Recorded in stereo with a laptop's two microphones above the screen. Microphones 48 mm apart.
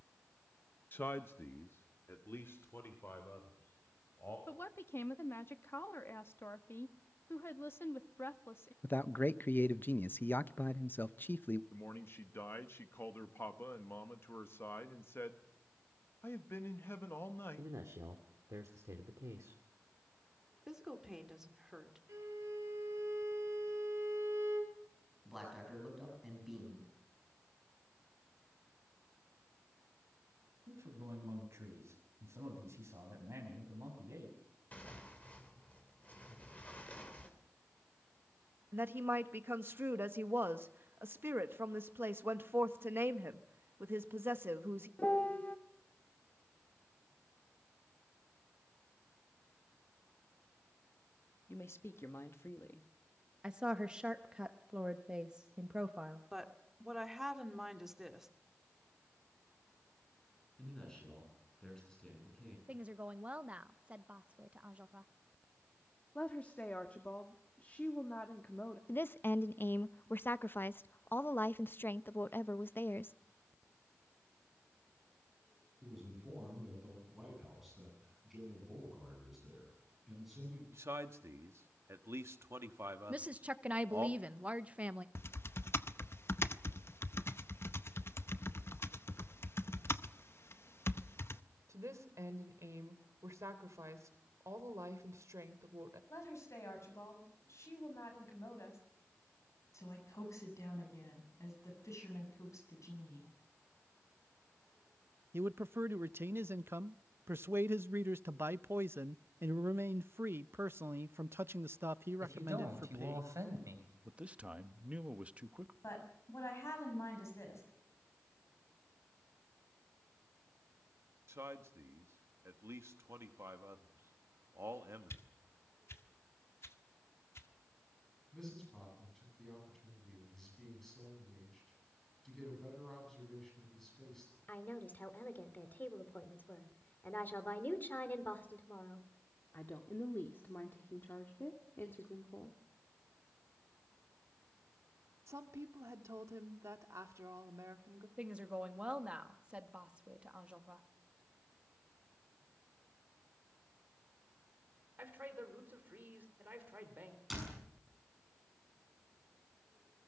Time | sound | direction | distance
0.9 | a man speaking | 40° left (ahead or behind) | 0.8 m
4.5 | a woman speaking | 50° left (ahead or behind) | 1.2 m
8.8 | a man speaking | 40° left (ahead or behind) | 0.7 m
11.7 | a man speaking | 50° left (ahead or behind) | 1.5 m
17.6 | a man speaking | 80° right | 2 m
20.7 | a woman speaking | 10° right (ahead or behind) | 3 m
22.1 | a violin | 70° right (ahead or behind) | 3.5 m
25.2 | a man speaking | 5° right (ahead or behind) | 5.5 m
30.7 | a man speaking | 60° right (ahead or behind) | 5 m
34.7 | tearing paper | 30° left (ahead or behind) | 4.5 m
38.7 | a woman speaking | 45° right (ahead or behind) | 1.1 m
45.0 | a piano | 30° left (ahead or behind) | 1.2 m
51.5 | a man speaking | 55° left (ahead or behind) | 1.3 m
53.4 | a woman speaking | 15° right (ahead or behind) | 0.8 m
56.3 | a woman speaking | 10° right (ahead or behind) | 3 m
60.6 | a man speaking | 15° left (ahead or behind) | 9 m
62.7 | a woman speaking | 25° right (ahead or behind) | 0.7 m
66.2 | a woman speaking | 25° left (ahead or behind) | 1.7 m
68.9 | a woman speaking | 45° left (ahead or behind) | 0.5 m
75.8 | a man speaking | 5° right (ahead or behind) | 10 m
80.7 | a man speaking | 55° right (ahead or behind) | 1.3 m
83.1 | a woman speaking | 25° right (ahead or behind) | 0.8 m
85.2 | typing on a keyboard | 55° left (ahead or behind) | 0.6 m
91.7 | a woman speaking | 75° right (ahead or behind) | 3 m
96.1 | a woman speaking | 70° left (ahead or behind) | 6.5 m
99.7 | a woman speaking | 75° left (ahead or behind) | 7 m
105.3 | a man speaking | 50° right (ahead or behind) | 0.6 m
112.2 | a man speaking | 75° right (ahead or behind) | 4.5 m
114.0 | a man speaking | 25° right (ahead or behind) | 1.2 m
115.8 | a woman speaking | 65° left (ahead or behind) | 6 m
121.3 | a man speaking | 55° right (ahead or behind) | 1.7 m
125.1 | a whoosh | 55° left (ahead or behind) | 1.6 m
128.3 | a man speaking | 10° left (ahead or behind) | 9 m
134.5 | a woman speaking | 35° left (ahead or behind) | 3 m
139.5 | a woman speaking | 45° left (ahead or behind) | 2 m
145.3 | a woman speaking | 65° right (ahead or behind) | 1.8 m
148.2 | a woman speaking | 20° right (ahead or behind) | 1.4 m
155.0 | a man speaking | 35° right (ahead or behind) | 3.5 m
157.3 | a door slam | centre (ahead or behind) | 7 m